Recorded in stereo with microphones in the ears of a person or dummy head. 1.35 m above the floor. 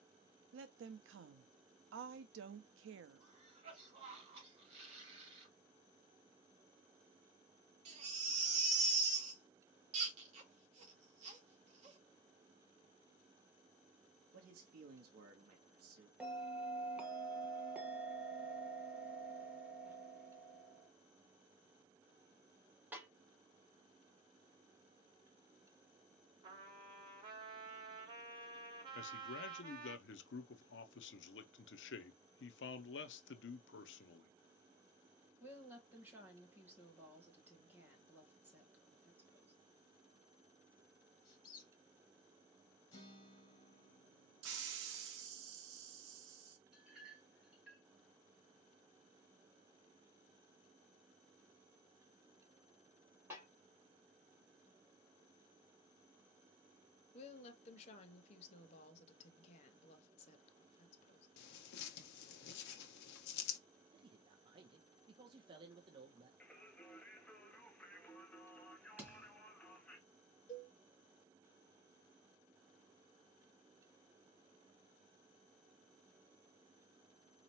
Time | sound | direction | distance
0.5 | a woman speaking | 65° right (ahead or behind) | 0.6 m
3.2 | a cough | 35° right (ahead or behind) | 3 m
7.8 | a baby crying | 35° right (ahead or behind) | 1.6 m
14.3 | a man speaking | 50° right (ahead or behind) | 0.7 m
16.2 | a bell | 5° right (ahead or behind) | 0.7 m
22.9 | a snare drum | 10° right (ahead or behind) | 2 m
26.4 | a trumpet | 25° right (ahead or behind) | 2 m
28.9 | a man speaking | 55° left (ahead or behind) | 0.5 m
35.4 | a woman speaking | 10° right (ahead or behind) | 1.7 m
41.2 | a squeak | 25° left (ahead or behind) | 1.9 m
42.9 | a guitar | 25° left (ahead or behind) | 1.9 m
44.4 | a hiss | 70° right (ahead or behind) | 0.8 m
46.7 | a clink | centre (ahead or behind) | 2.5 m
53.3 | a snare drum | 10° right (ahead or behind) | 2 m
57.1 | a woman speaking | 40° left (ahead or behind) | 0.9 m
61.4 | tearing paper | 70° left (ahead or behind) | 1.0 m
63.9 | a man speaking | 25° right (ahead or behind) | 0.6 m
66.4 | singing | 10° left (ahead or behind) | 0.9 m
69.0 | a thud | 5° right (ahead or behind) | 2.5 m
70.5 | a cowbell | 10° left (ahead or behind) | 2 m